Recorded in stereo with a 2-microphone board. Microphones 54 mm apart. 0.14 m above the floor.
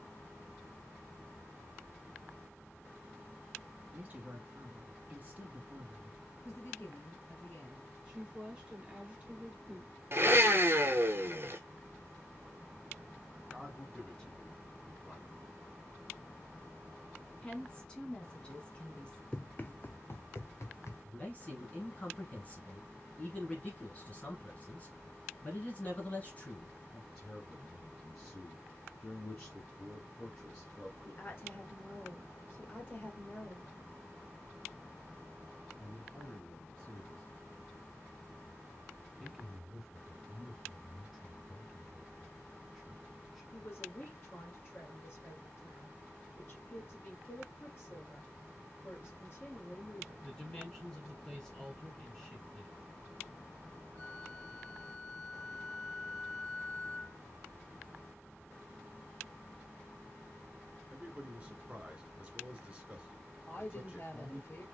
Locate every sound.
3.9 s a woman speaking: 30° right (ahead or behind), 1.7 m
6.4 s a woman speaking: 50° left (ahead or behind), 2.5 m
8.1 s a woman speaking: 20° right (ahead or behind), 1.7 m
10.1 s a blender: 45° right (ahead or behind), 0.7 m
13.5 s a man speaking: 10° left (ahead or behind), 1.6 m
17.4 s a woman speaking: 20° left (ahead or behind), 1.1 m
19.3 s running footsteps: 15° left (ahead or behind), 0.6 m; by 20.9 s 75° left (ahead or behind), 1.1 m
21.1 s a man speaking: 30° left (ahead or behind), 1.5 m
27.1 s a man speaking: 20° left (ahead or behind), 1.5 m
31.1 s a woman speaking: 40° left (ahead or behind), 2 m
35.8 s a man speaking: 15° left (ahead or behind), 1.7 m
39.2 s a man speaking: centre (ahead or behind), 1.2 m
43.5 s a man speaking: 45° left (ahead or behind), 1.6 m
50.2 s a man speaking: 10° left (ahead or behind), 1.9 m
53.9 s a flute: 55° left (ahead or behind), 2.5 m
60.9 s a man speaking: 25° right (ahead or behind), 1.4 m
63.5 s a woman speaking: 45° left (ahead or behind), 2.5 m